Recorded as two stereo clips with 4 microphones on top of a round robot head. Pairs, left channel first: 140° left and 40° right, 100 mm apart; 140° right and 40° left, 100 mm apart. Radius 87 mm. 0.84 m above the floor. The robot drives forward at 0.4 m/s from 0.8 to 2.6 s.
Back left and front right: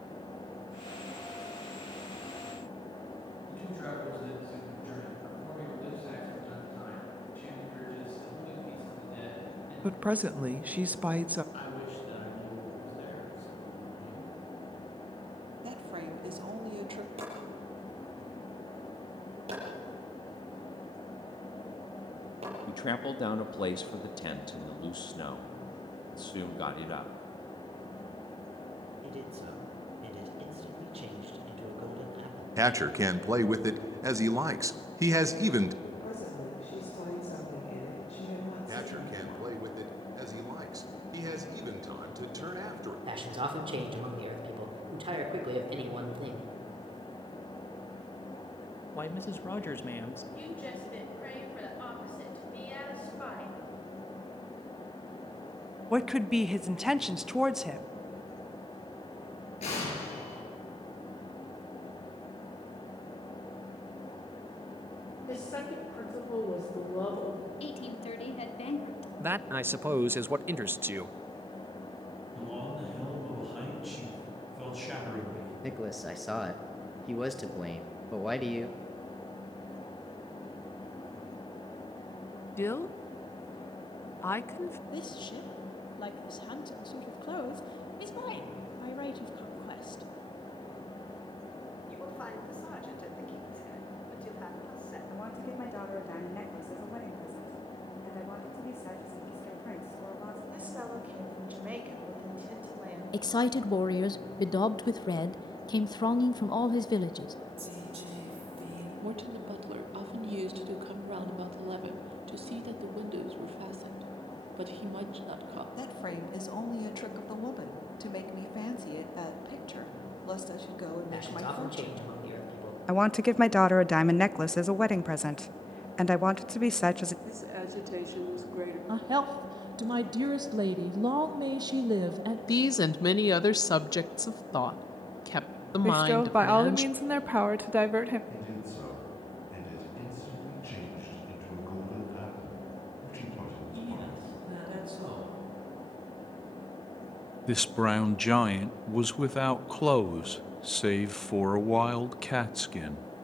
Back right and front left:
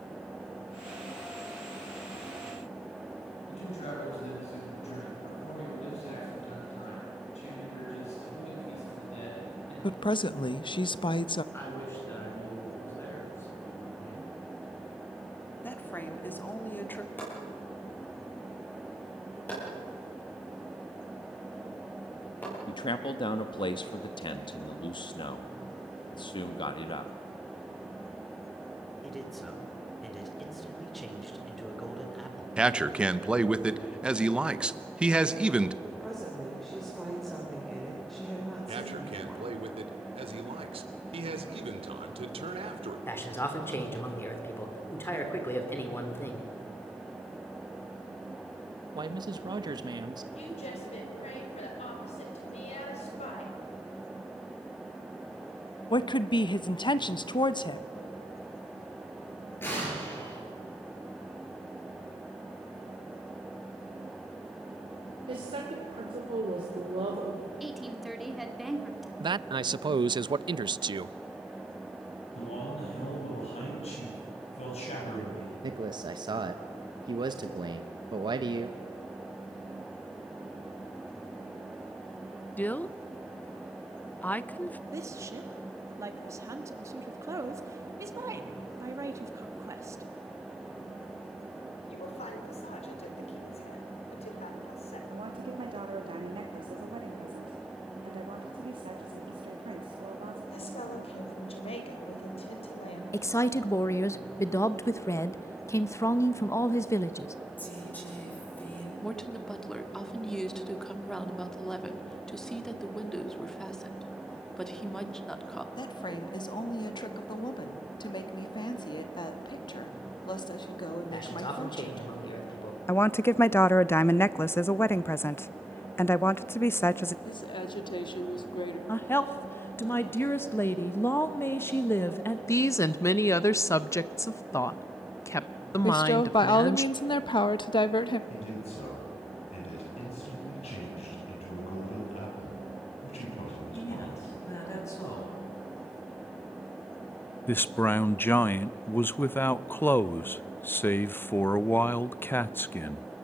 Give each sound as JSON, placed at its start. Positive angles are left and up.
{"t": 3.5, "sound": "a man speaking", "azimuth_deg": -145, "distance_m": 8.5}
{"t": 9.8, "sound": "a woman speaking", "azimuth_deg": -115, "distance_m": 0.8}
{"t": 11.5, "sound": "a man speaking", "azimuth_deg": 155, "distance_m": 9.0}
{"t": 15.6, "sound": "a woman speaking", "azimuth_deg": -70, "distance_m": 2.5}
{"t": 17.2, "sound": "chopping", "azimuth_deg": -70, "distance_m": 9.0}
{"t": 22.7, "sound": "a man speaking", "azimuth_deg": 180, "distance_m": 1.1}
{"t": 29.0, "sound": "a man speaking", "azimuth_deg": -50, "distance_m": 4.0}
{"t": 32.6, "sound": "a man speaking", "azimuth_deg": -30, "distance_m": 1.1}
{"t": 35.8, "sound": "a woman speaking", "azimuth_deg": 135, "distance_m": 4.0}
{"t": 38.7, "sound": "a man speaking", "azimuth_deg": 15, "distance_m": 2.5}
{"t": 43.1, "sound": "a man speaking", "azimuth_deg": -75, "distance_m": 3.5}
{"t": 49.0, "sound": "a man speaking", "azimuth_deg": 75, "distance_m": 1.4}
{"t": 50.3, "sound": "a woman speaking", "azimuth_deg": -145, "distance_m": 6.0}
{"t": 55.9, "sound": "a woman speaking", "azimuth_deg": -125, "distance_m": 1.0}
{"t": 59.6, "sound": "an explosion", "azimuth_deg": 150, "distance_m": 8.5}
{"t": 65.3, "sound": "a woman speaking", "azimuth_deg": 80, "distance_m": 3.0}
{"t": 67.6, "sound": "a woman speaking", "azimuth_deg": 130, "distance_m": 2.5}
{"t": 69.2, "sound": "a man speaking", "azimuth_deg": 20, "distance_m": 0.7}
{"t": 72.3, "sound": "a man speaking", "azimuth_deg": -130, "distance_m": 7.0}
{"t": 75.6, "sound": "a man speaking", "azimuth_deg": 50, "distance_m": 1.1}
{"t": 82.6, "sound": "a woman speaking", "azimuth_deg": 165, "distance_m": 0.7}
{"t": 84.9, "sound": "a woman speaking", "azimuth_deg": 100, "distance_m": 1.4}
{"t": 91.9, "sound": "a man speaking", "azimuth_deg": -140, "distance_m": 3.5}
{"t": 95.1, "sound": "a woman speaking", "azimuth_deg": 75, "distance_m": 1.6}
{"t": 100.5, "sound": "a woman speaking", "azimuth_deg": -115, "distance_m": 4.0}
{"t": 103.1, "sound": "a woman speaking", "azimuth_deg": 165, "distance_m": 1.0}
{"t": 107.6, "sound": "a woman speaking", "azimuth_deg": -65, "distance_m": 10.0}
{"t": 109.0, "sound": "a woman speaking", "azimuth_deg": -55, "distance_m": 2.0}
{"t": 115.8, "sound": "a woman speaking", "azimuth_deg": 180, "distance_m": 1.7}
{"t": 121.1, "sound": "a man speaking", "azimuth_deg": 175, "distance_m": 3.5}
{"t": 122.9, "sound": "a woman speaking", "azimuth_deg": -145, "distance_m": 0.5}
{"t": 127.2, "sound": "a woman speaking", "azimuth_deg": -100, "distance_m": 1.8}
{"t": 128.9, "sound": "a woman speaking", "azimuth_deg": -75, "distance_m": 1.0}
{"t": 132.5, "sound": "a woman speaking", "azimuth_deg": 170, "distance_m": 0.6}
{"t": 135.8, "sound": "a woman speaking", "azimuth_deg": -110, "distance_m": 0.9}
{"t": 138.3, "sound": "a man speaking", "azimuth_deg": -155, "distance_m": 7.0}
{"t": 143.7, "sound": "a man speaking", "azimuth_deg": -80, "distance_m": 7.0}
{"t": 147.5, "sound": "a man speaking", "azimuth_deg": -140, "distance_m": 0.6}